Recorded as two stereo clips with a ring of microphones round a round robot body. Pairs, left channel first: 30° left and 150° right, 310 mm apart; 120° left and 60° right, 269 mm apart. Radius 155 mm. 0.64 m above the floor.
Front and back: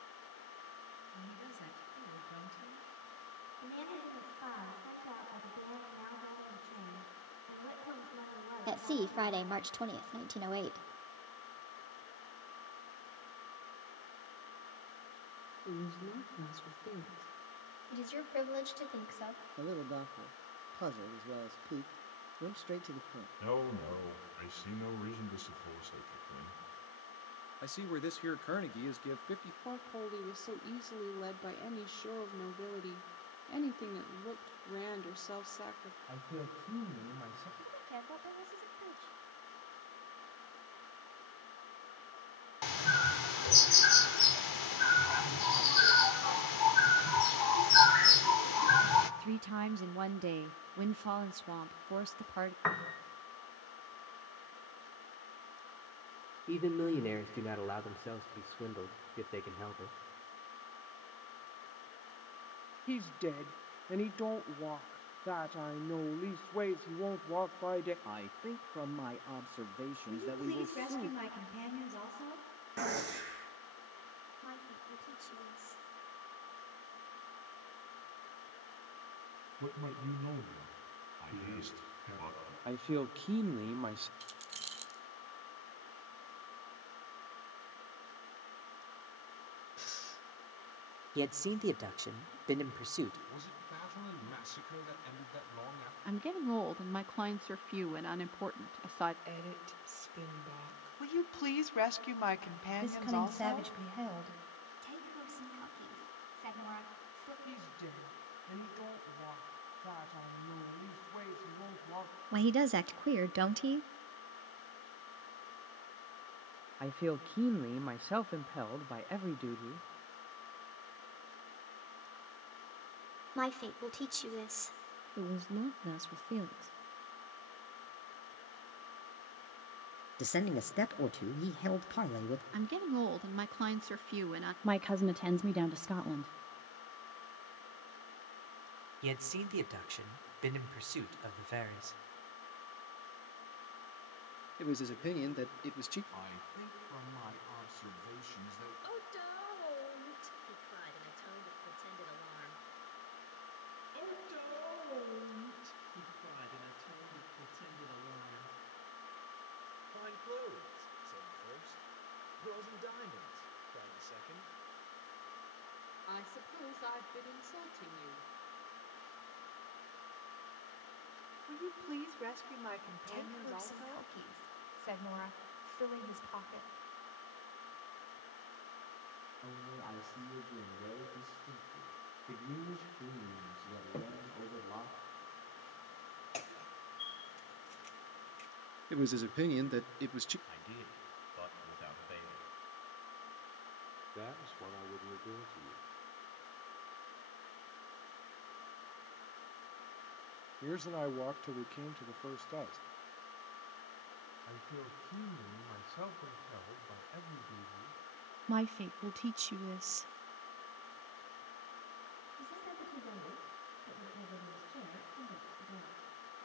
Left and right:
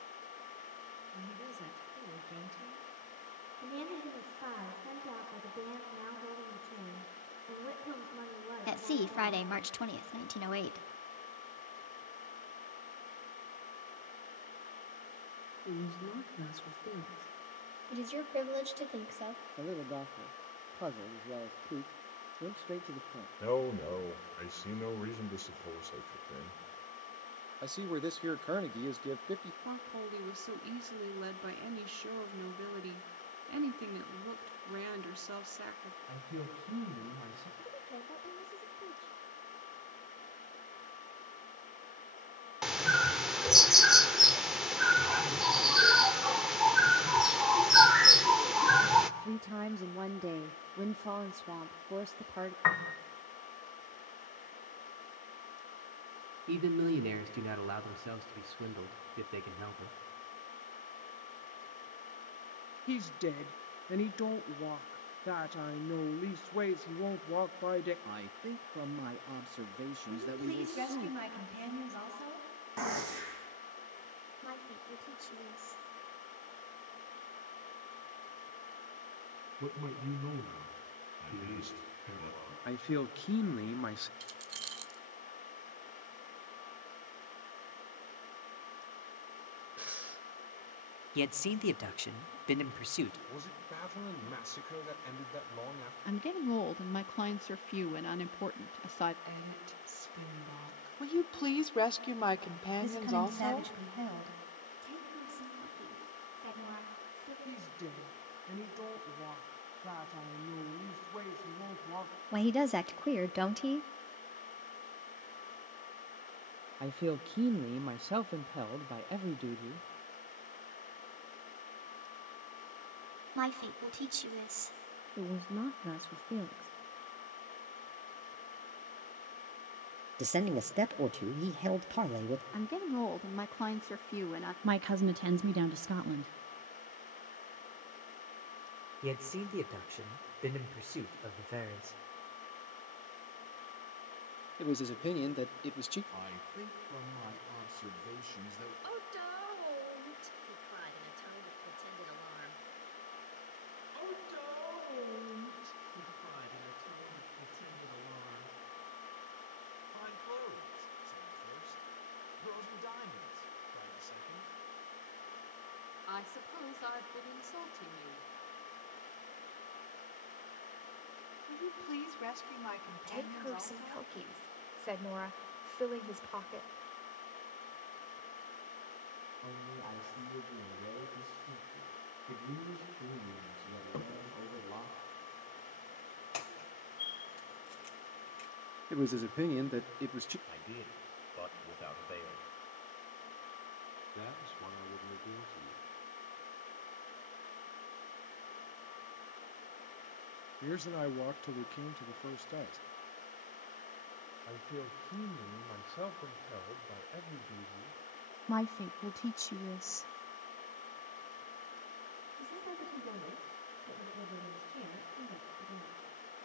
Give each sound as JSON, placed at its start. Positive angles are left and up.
{"t": 1.1, "sound": "a woman speaking", "azimuth_deg": 5, "distance_m": 7.5}
{"t": 3.6, "sound": "a woman speaking", "azimuth_deg": 10, "distance_m": 7.0}
{"t": 8.7, "sound": "a woman speaking", "azimuth_deg": 135, "distance_m": 1.5}
{"t": 15.7, "sound": "a woman speaking", "azimuth_deg": 85, "distance_m": 2.5}
{"t": 17.9, "sound": "a woman speaking", "azimuth_deg": 5, "distance_m": 3.5}
{"t": 19.6, "sound": "a man speaking", "azimuth_deg": -140, "distance_m": 0.8}
{"t": 23.4, "sound": "a man speaking", "azimuth_deg": 40, "distance_m": 3.0}
{"t": 27.6, "sound": "a man speaking", "azimuth_deg": 10, "distance_m": 0.7}
{"t": 29.6, "sound": "a woman speaking", "azimuth_deg": -45, "distance_m": 1.9}
{"t": 36.1, "sound": "a man speaking", "azimuth_deg": -70, "distance_m": 4.0}
{"t": 37.6, "sound": "a woman speaking", "azimuth_deg": -170, "distance_m": 1.5}
{"t": 42.6, "sound": "a bird", "azimuth_deg": 30, "distance_m": 2.5}
{"t": 49.2, "sound": "a woman speaking", "azimuth_deg": -135, "distance_m": 0.7}
{"t": 52.6, "sound": "a piano", "azimuth_deg": 120, "distance_m": 3.0}
{"t": 56.5, "sound": "a man speaking", "azimuth_deg": -55, "distance_m": 1.8}
{"t": 62.9, "sound": "a woman speaking", "azimuth_deg": 115, "distance_m": 0.9}
{"t": 68.0, "sound": "a man speaking", "azimuth_deg": -70, "distance_m": 0.8}
{"t": 70.1, "sound": "a woman speaking", "azimuth_deg": -40, "distance_m": 9.5}
{"t": 72.8, "sound": "a gunshot", "azimuth_deg": -90, "distance_m": 6.0}
{"t": 74.4, "sound": "a woman speaking", "azimuth_deg": 70, "distance_m": 2.5}
{"t": 79.6, "sound": "a man speaking", "azimuth_deg": -100, "distance_m": 4.5}
{"t": 81.2, "sound": "a man speaking", "azimuth_deg": -120, "distance_m": 6.5}
{"t": 82.7, "sound": "a man speaking", "azimuth_deg": 145, "distance_m": 1.1}
{"t": 84.2, "sound": "keys jangling", "azimuth_deg": -80, "distance_m": 1.5}
{"t": 89.8, "sound": "breathing", "azimuth_deg": 25, "distance_m": 2.0}
{"t": 91.2, "sound": "a man speaking", "azimuth_deg": 135, "distance_m": 1.2}
{"t": 93.3, "sound": "a man speaking", "azimuth_deg": 40, "distance_m": 2.5}
{"t": 96.0, "sound": "a woman speaking", "azimuth_deg": 130, "distance_m": 0.5}
{"t": 99.2, "sound": "a woman speaking", "azimuth_deg": -80, "distance_m": 2.5}
{"t": 101.0, "sound": "a woman speaking", "azimuth_deg": 50, "distance_m": 1.5}
{"t": 102.8, "sound": "a woman speaking", "azimuth_deg": -65, "distance_m": 4.5}
{"t": 104.8, "sound": "a woman speaking", "azimuth_deg": -115, "distance_m": 6.5}
{"t": 107.5, "sound": "a woman speaking", "azimuth_deg": 20, "distance_m": 5.0}
{"t": 112.3, "sound": "a woman speaking", "azimuth_deg": -150, "distance_m": 0.8}
{"t": 116.8, "sound": "a man speaking", "azimuth_deg": -75, "distance_m": 0.5}
{"t": 123.3, "sound": "a woman speaking", "azimuth_deg": -60, "distance_m": 2.5}
{"t": 125.2, "sound": "a woman speaking", "azimuth_deg": -130, "distance_m": 0.6}
{"t": 130.2, "sound": "a man speaking", "azimuth_deg": -5, "distance_m": 1.2}
{"t": 132.5, "sound": "a woman speaking", "azimuth_deg": -165, "distance_m": 0.7}
{"t": 134.6, "sound": "a woman speaking", "azimuth_deg": -65, "distance_m": 0.6}
{"t": 139.0, "sound": "a man speaking", "azimuth_deg": -140, "distance_m": 1.6}
{"t": 144.6, "sound": "a man speaking", "azimuth_deg": 65, "distance_m": 1.2}
{"t": 146.1, "sound": "a man speaking", "azimuth_deg": 0, "distance_m": 5.5}
{"t": 148.8, "sound": "a woman speaking", "azimuth_deg": -25, "distance_m": 2.0}
{"t": 153.9, "sound": "a woman speaking", "azimuth_deg": -85, "distance_m": 7.5}
{"t": 159.9, "sound": "a man speaking", "azimuth_deg": 150, "distance_m": 2.0}
{"t": 166.1, "sound": "a woman speaking", "azimuth_deg": 90, "distance_m": 2.5}
{"t": 171.5, "sound": "a woman speaking", "azimuth_deg": 125, "distance_m": 2.0}
{"t": 173.1, "sound": "a woman speaking", "azimuth_deg": 25, "distance_m": 3.0}
{"t": 179.4, "sound": "a man speaking", "azimuth_deg": -60, "distance_m": 4.5}
{"t": 183.9, "sound": "a crack", "azimuth_deg": 100, "distance_m": 3.0}
{"t": 188.9, "sound": "a man speaking", "azimuth_deg": -135, "distance_m": 0.9}
{"t": 190.5, "sound": "a man speaking", "azimuth_deg": 40, "distance_m": 3.5}
{"t": 194.2, "sound": "a man speaking", "azimuth_deg": 120, "distance_m": 2.0}
{"t": 200.6, "sound": "a man speaking", "azimuth_deg": 115, "distance_m": 0.7}
{"t": 204.5, "sound": "a man speaking", "azimuth_deg": 60, "distance_m": 2.5}
{"t": 208.5, "sound": "a woman speaking", "azimuth_deg": -175, "distance_m": 0.5}
{"t": 212.4, "sound": "a woman speaking", "azimuth_deg": -25, "distance_m": 5.5}